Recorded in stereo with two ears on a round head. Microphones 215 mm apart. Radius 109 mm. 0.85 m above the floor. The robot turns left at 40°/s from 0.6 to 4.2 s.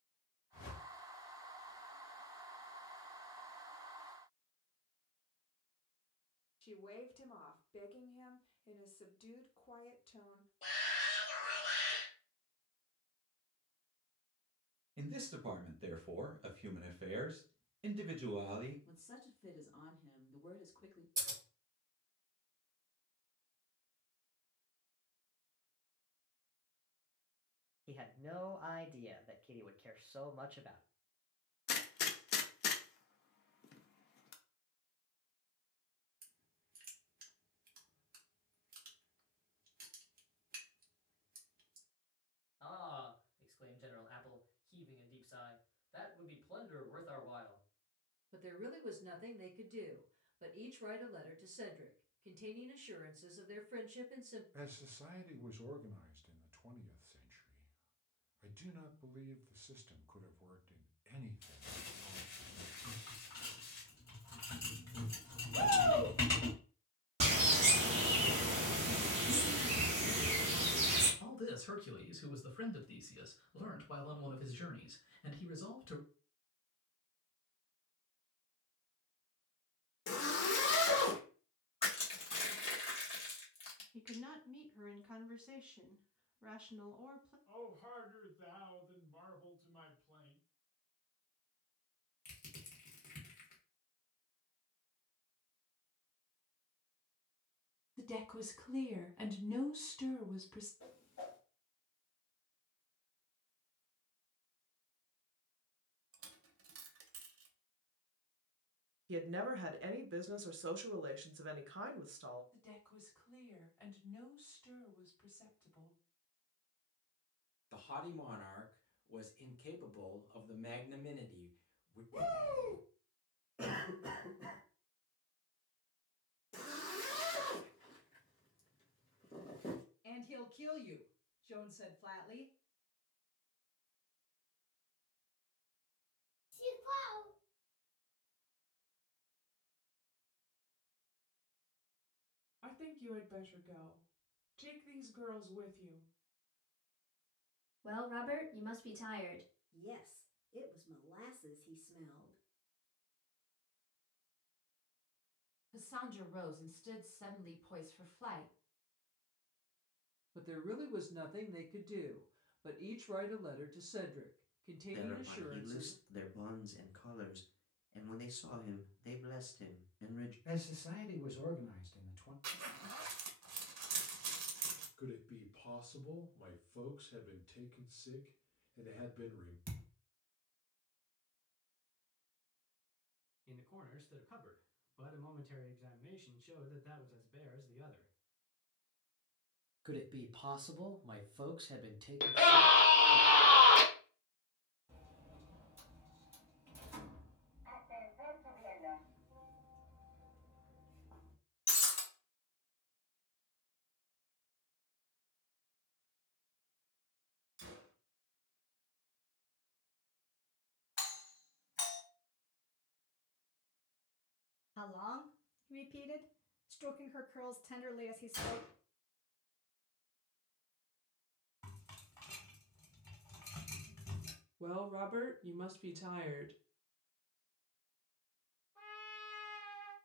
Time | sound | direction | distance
0.5 | a whoosh | 40° left (ahead or behind) | 1.3 m
6.6 | a woman speaking | 25° left (ahead or behind) | 0.7 m
10.6 | a shout | 30° left (ahead or behind) | 1.5 m
15.0 | a man speaking | 25° right (ahead or behind) | 0.9 m
18.9 | a woman speaking | 25° left (ahead or behind) | 1.5 m
21.2 | scissors | 15° right (ahead or behind) | 1.4 m
27.9 | a man speaking | 5° right (ahead or behind) | 0.6 m
31.7 | a gunshot | 45° left (ahead or behind) | 0.5 m
36.2 | crushing | 40° right (ahead or behind) | 0.7 m
42.6 | a man speaking | 15° left (ahead or behind) | 1.7 m
48.3 | a woman speaking | 35° right (ahead or behind) | 0.9 m
54.5 | a man speaking | 10° right (ahead or behind) | 0.7 m
61.4 | crumpling | 45° left (ahead or behind) | 0.9 m
62.8 | a rattle | 15° left (ahead or behind) | 1.6 m
65.5 | a shout | 50° left (ahead or behind) | 1.4 m
67.2 | a bird | 30° right (ahead or behind) | 0.9 m
71.2 | a man speaking | 60° left (ahead or behind) | 1.7 m
80.1 | a zipper | 55° left (ahead or behind) | 0.8 m
81.8 | crushing | 25° left (ahead or behind) | 1.1 m
83.9 | a woman speaking | 5° right (ahead or behind) | 0.9 m
87.5 | a man speaking | 5° left (ahead or behind) | 1.8 m
92.2 | crushing | 35° left (ahead or behind) | 1.2 m
98.0 | a woman speaking | 5° left (ahead or behind) | 1.2 m
100.8 | a whoosh | 60° left (ahead or behind) | 1.2 m
106.1 | a dropped coin | 65° right (ahead or behind) | 0.6 m
109.1 | a woman speaking | 55° right (ahead or behind) | 0.6 m
112.5 | a woman speaking | 10° left (ahead or behind) | 1.6 m
117.7 | a man speaking | 40° left (ahead or behind) | 1.1 m
122.1 | a shout | 60° left (ahead or behind) | 1.3 m
123.6 | a cough | 5° right (ahead or behind) | 1.3 m
126.5 | a zipper | 25° left (ahead or behind) | 1.0 m
130.0 | a woman speaking | 45° left (ahead or behind) | 1.3 m
136.5 | a child speaking | 70° left (ahead or behind) | 1.3 m
142.6 | a woman speaking | centre (ahead or behind) | 1.3 m
147.8 | a woman speaking | centre (ahead or behind) | 1.6 m
149.7 | a woman speaking | 20° left (ahead or behind) | 1.3 m
155.7 | a woman speaking | 10° left (ahead or behind) | 1.8 m
160.3 | a woman speaking | 15° right (ahead or behind) | 0.6 m
164.9 | a man speaking | 60° left (ahead or behind) | 1.1 m
170.4 | a man speaking | 45° left (ahead or behind) | 1.0 m
172.4 | a zipper | 85° right | 0.6 m
175.0 | a man speaking | 50° left (ahead or behind) | 1.2 m
179.7 | a thud | 40° right (ahead or behind) | 0.9 m
183.5 | a man speaking | 10° left (ahead or behind) | 1.9 m
189.8 | a man speaking | 20° right (ahead or behind) | 0.8 m
192.2 | a scream | 35° left (ahead or behind) | 1.1 m
194.9 | a sliding door | 10° right (ahead or behind) | 0.9 m
201.7 | breaking glass | 25° left (ahead or behind) | 1.6 m
207.6 | a gunshot | 55° right (ahead or behind) | 0.8 m
211.0 | a doorbell | 50° left (ahead or behind) | 1.7 m
214.8 | a woman speaking | 30° left (ahead or behind) | 0.6 m
218.3 | a gunshot | 15° left (ahead or behind) | 1.5 m
221.6 | a rattle | 15° left (ahead or behind) | 1.1 m
224.6 | a woman speaking | 30° right (ahead or behind) | 0.6 m
228.8 | a trumpet | 5° left (ahead or behind) | 1.7 m